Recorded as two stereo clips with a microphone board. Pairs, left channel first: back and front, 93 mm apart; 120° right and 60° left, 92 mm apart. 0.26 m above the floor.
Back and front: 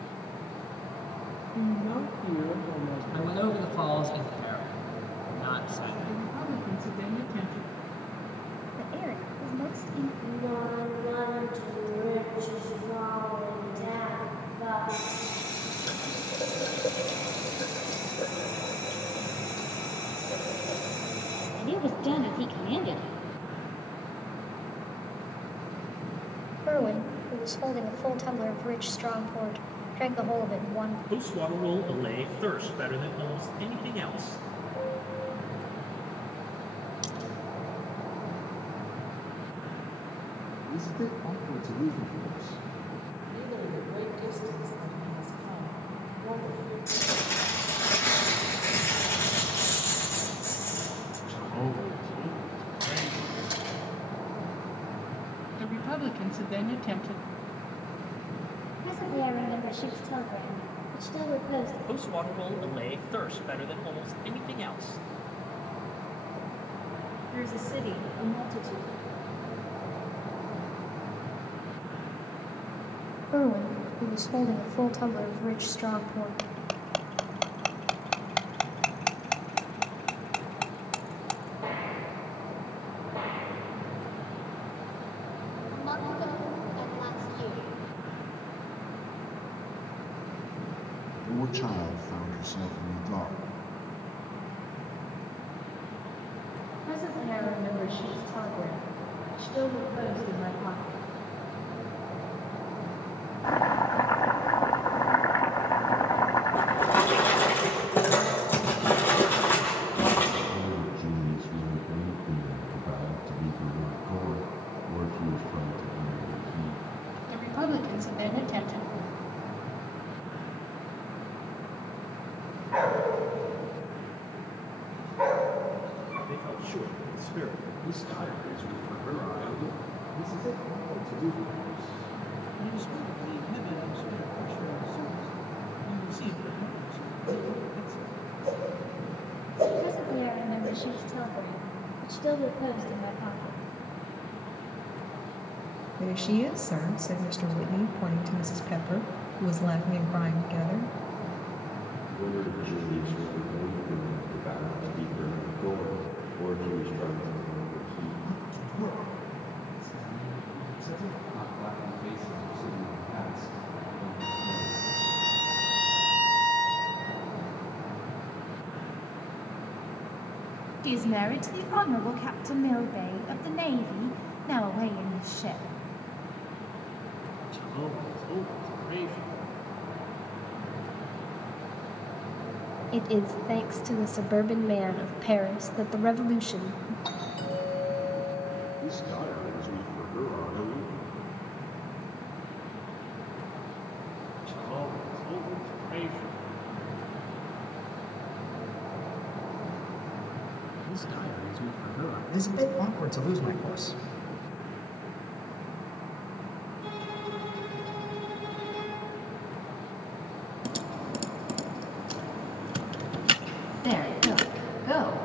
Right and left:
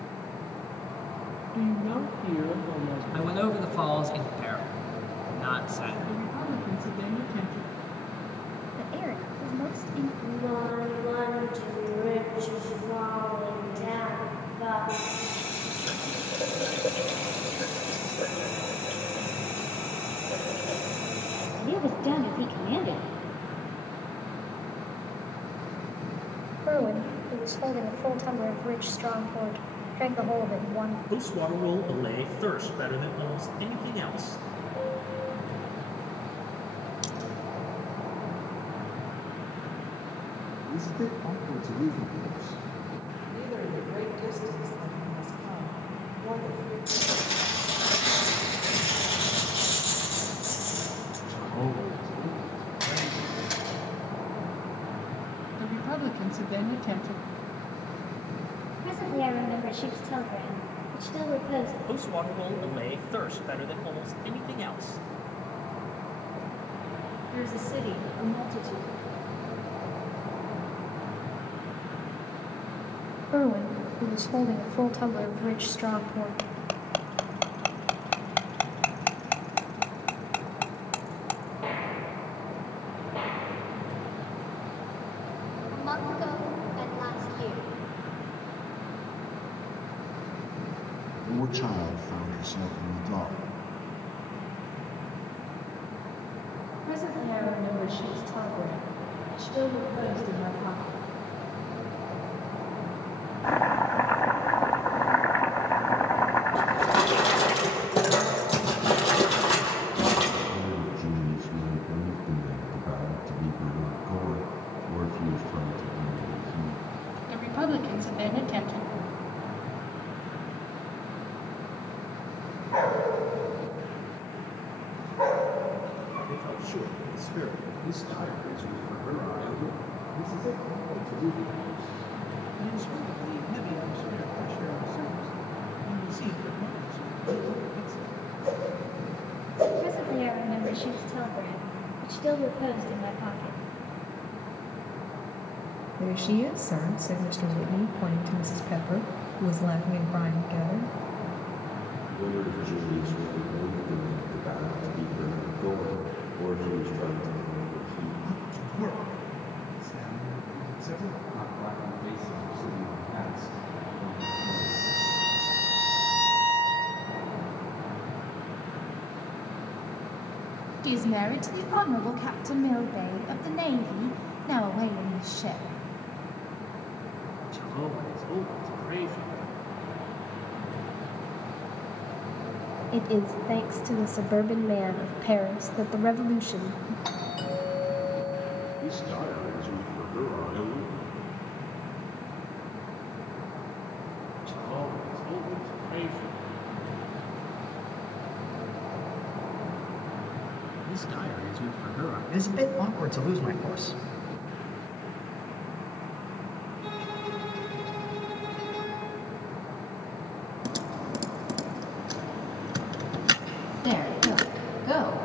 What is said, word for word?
Not here, almost. I went over the falls in Paris, not Saturday. The Republicans are getting attention. The area was most in non-London rich is falling down, but it was done as he commanded. Irwin, who was holding a full tumbler of rich, strong port, drank the whole of it in one. Most water will allay thirst better than almost anything else. It is a bit awkward to lose my horse. Neither the great distance that he must come, nor the fear. Cold. The Republicans have been attempted. Presently I remember Ship's telegram, which still reposed. Post-water will allay thirst better than almost anything else. There is a city, a multitude. Irwin, who was holding a full tumbler of rich, strong port. A month ago and last year. A poor child found herself in the dark. Presently I remember Ship's telegram, still reposed in my pocket. Julius really believed in the, the battle to be brutal and gore, or if he was trying to emulate he. The Republicans have been attempted. They felt sure that the spirit. The sky crimsoned for her eye. It is a bit awkward to lose my horse. And in spite of the heavy atmospheric pressure on the surface, you will see that miles are easily fixed. Presently I remember Ship's telegram, which still reposed in my pocket. There she is, sir, said Mister Whitney, pointing to Missus Pepper, who was laughing and crying together. He wondered if Julius really believed in the, the battle to be brutal and gore, or if he was trying to emulate he. Up to work! Stanley repeated several not lacking faces sitting on hats along the floor. She is married to the Honourable Captain Milbay of the Navy, now away in his ship. I shall always, always pray for her. It is thanks to the suburban man of Paris that the revolution... The sky crimsoned for her eye. I shall always, always pray for her. This diary is meant for her. It is a bit awkward to lose my horse. There, go, go.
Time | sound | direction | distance
1.5 | a woman speaking | 150° right | 3.5 m
3.1 | a man speaking | 165° left | 2.5 m
6.0 | a woman speaking | 60° right | 2.5 m
8.8 | a woman speaking | 10° left | 1.1 m
10.2 | singing | 35° right | 7.5 m
14.9 | a running tap | 135° right | 4.5 m
21.6 | a woman speaking | 175° left | 6.5 m
26.7 | a woman speaking | 95° left | 1.1 m
31.1 | a man speaking | 65° right | 3 m
34.7 | a piano | 160° right | 1.7 m
37.0 | scissors | 25° left | 1.8 m
40.7 | a man speaking | 160° right | 1.4 m
43.3 | a woman speaking | 5° right | 8.5 m
46.9 | tearing paper | 120° right | 5 m
51.3 | a man speaking | 100° right | 2.0 m
52.8 | a camera shutter | 25° right | 6.5 m
55.6 | a woman speaking | 105° right | 1.4 m
58.8 | a woman speaking | 145° right | 5.5 m
61.9 | a man speaking | 130° right | 1.4 m
67.3 | a woman speaking | 60° right | 3.5 m
73.3 | a woman speaking | straight behind | 1.2 m
76.4 | cutlery clinking | 120° right | 0.5 m
81.6 | a gunshot | 50° right | 8 m
85.7 | a woman speaking | 170° right | 7.5 m
91.2 | a man speaking | 140° right | 1.8 m
96.9 | a woman speaking | 105° right | 9.5 m
103.4 | chopping | 170° right | 1.3 m
106.5 | a drawer | 115° right | 5.5 m
110.4 | a man speaking | 10° left | 2.5 m
117.3 | a woman speaking | straight ahead | 1.7 m
122.7 | a dog barking | 70° right | 7 m
126.3 | a man speaking | 65° right | 3.5 m
127.8 | a man speaking | 100° right | 8.5 m
130.1 | a man speaking | 90° right | 6 m
132.6 | a man speaking | 175° right | 5.5 m
137.3 | a whoosh | 5° right | 6.5 m
139.8 | a woman speaking | 145° right | 4.5 m
146.0 | a woman speaking | 115° right | 1.0 m
152.1 | a man speaking | 110° right | 6 m
158.2 | a man speaking | straight behind | 4 m
161.3 | a man speaking | 85° right | 9.5 m
164.2 | a violin | 100° right | 8 m
170.8 | a woman speaking | 140° right | 1.4 m
177.5 | a man speaking | 165° right | 2.5 m
182.9 | a woman speaking | 105° right | 0.9 m
187.0 | a doorbell | 160° right | 8.5 m
188.8 | a man speaking | 140° right | 8.5 m
194.5 | a man speaking | 100° right | 6 m
200.9 | a man speaking | 165° left | 2.5 m
202.3 | a man speaking | 165° left | 1.6 m
206.8 | a violin | 25° right | 7 m
210.7 | typing on a keyboard | 15° left | 0.6 m
213.8 | a woman speaking | 125° right | 2.5 m